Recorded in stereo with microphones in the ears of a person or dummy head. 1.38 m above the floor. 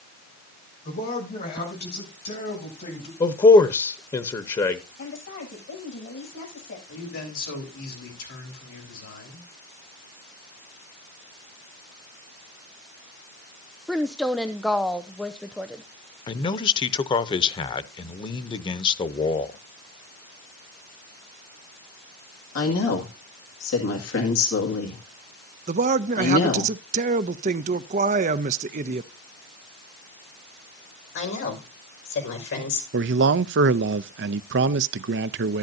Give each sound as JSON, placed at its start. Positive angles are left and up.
{"t": 0.8, "sound": "a man speaking", "side_deg": 50, "distance_m": 6.5}
{"t": 3.2, "sound": "a man speaking", "side_deg": 25, "distance_m": 0.9}
{"t": 5.0, "sound": "a woman speaking", "side_deg": 65, "distance_m": 7.0}
{"t": 6.9, "sound": "a man speaking", "side_deg": 75, "distance_m": 8.0}
{"t": 13.9, "sound": "a woman speaking", "side_deg": 0, "distance_m": 0.5}
{"t": 16.3, "sound": "a man speaking", "side_deg": 30, "distance_m": 0.9}
{"t": 22.6, "sound": "a woman speaking", "side_deg": 80, "distance_m": 2.0}
{"t": 25.7, "sound": "a man speaking", "side_deg": -35, "distance_m": 0.5}
{"t": 31.1, "sound": "a woman speaking", "side_deg": 70, "distance_m": 5.0}
{"t": 32.9, "sound": "a man speaking", "side_deg": -55, "distance_m": 0.5}